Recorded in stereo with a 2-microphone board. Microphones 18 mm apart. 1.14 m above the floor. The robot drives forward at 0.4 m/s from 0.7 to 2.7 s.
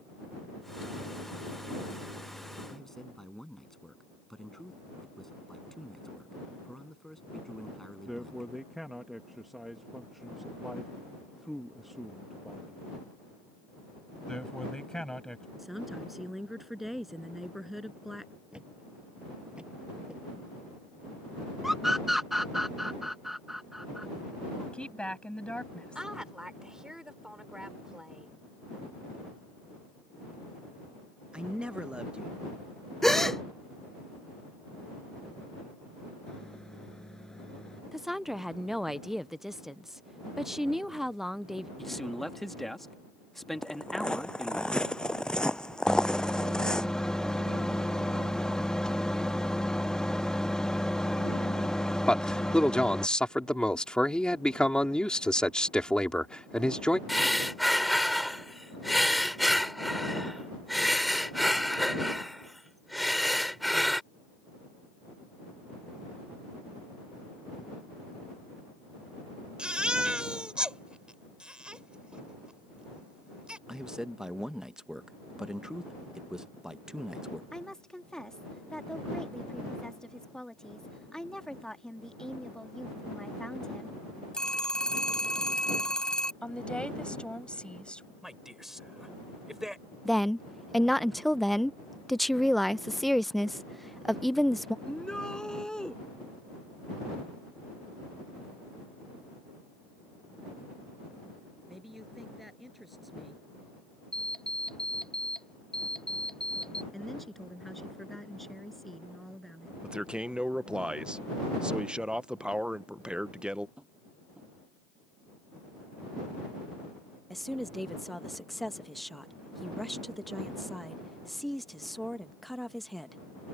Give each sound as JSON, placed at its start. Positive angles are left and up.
{"t": 2.7, "sound": "a man speaking", "side_deg": 20}
{"t": 8.1, "sound": "a man speaking", "side_deg": -10}
{"t": 14.3, "sound": "a man speaking", "side_deg": 40}
{"t": 15.6, "sound": "a woman speaking", "side_deg": -10}
{"t": 18.5, "sound": "a thud", "side_deg": -80}
{"t": 21.6, "sound": "a scream", "side_deg": -10}
{"t": 24.6, "sound": "a woman speaking", "side_deg": 85}
{"t": 25.9, "sound": "a woman speaking", "side_deg": -45}
{"t": 31.3, "sound": "a man speaking", "side_deg": -75}
{"t": 33.0, "sound": "a gasp", "side_deg": 25}
{"t": 36.3, "sound": "a microwave", "side_deg": 35}
{"t": 37.9, "sound": "a woman speaking", "side_deg": -15}
{"t": 41.8, "sound": "a man speaking", "side_deg": 15}
{"t": 43.6, "sound": "footsteps", "side_deg": 60}
{"t": 45.9, "sound": "a microwave", "side_deg": 40}
{"t": 52.1, "sound": "a man speaking", "side_deg": 60}
{"t": 57.1, "sound": "breathing", "side_deg": 0}
{"t": 69.6, "sound": "a baby crying", "side_deg": -75}
{"t": 73.7, "sound": "a man speaking", "side_deg": -40}
{"t": 77.5, "sound": "a woman speaking", "side_deg": 40}
{"t": 84.3, "sound": "a phone ringing", "side_deg": 50}
{"t": 86.4, "sound": "a woman speaking", "side_deg": 75}
{"t": 88.2, "sound": "a man speaking", "side_deg": -25}
{"t": 90.0, "sound": "a woman speaking", "side_deg": 5}
{"t": 94.8, "sound": "a shout", "side_deg": 40}
{"t": 101.7, "sound": "a man speaking", "side_deg": -5}
{"t": 104.1, "sound": "an alarm clock", "side_deg": 40}
{"t": 106.9, "sound": "a woman speaking", "side_deg": 5}
{"t": 109.8, "sound": "a man speaking", "side_deg": -60}
{"t": 113.8, "sound": "tapping", "side_deg": -85}
{"t": 117.3, "sound": "a woman speaking", "side_deg": 10}